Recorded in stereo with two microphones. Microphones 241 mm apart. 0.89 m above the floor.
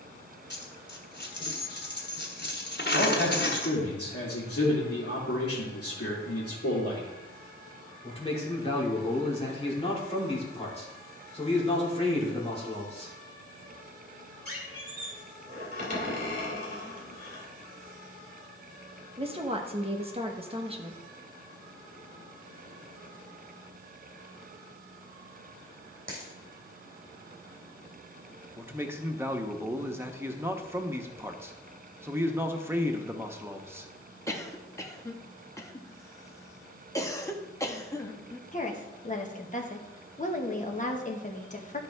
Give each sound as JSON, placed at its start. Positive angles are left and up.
{"t": 0.5, "sound": "a dropped coin", "side_deg": 50, "distance_m": 1.5}
{"t": 2.9, "sound": "a man speaking", "side_deg": 75, "distance_m": 2.0}
{"t": 8.0, "sound": "a man speaking", "side_deg": 25, "distance_m": 2.5}
{"t": 14.4, "sound": "a squeak", "side_deg": -40, "distance_m": 2.5}
{"t": 19.2, "sound": "a woman speaking", "side_deg": -25, "distance_m": 1.1}
{"t": 26.1, "sound": "a dropped coin", "side_deg": -35, "distance_m": 3.5}
{"t": 28.6, "sound": "a man speaking", "side_deg": -10, "distance_m": 0.9}
{"t": 34.3, "sound": "a cough", "side_deg": 10, "distance_m": 1.1}
{"t": 38.5, "sound": "a woman speaking", "side_deg": 30, "distance_m": 1.2}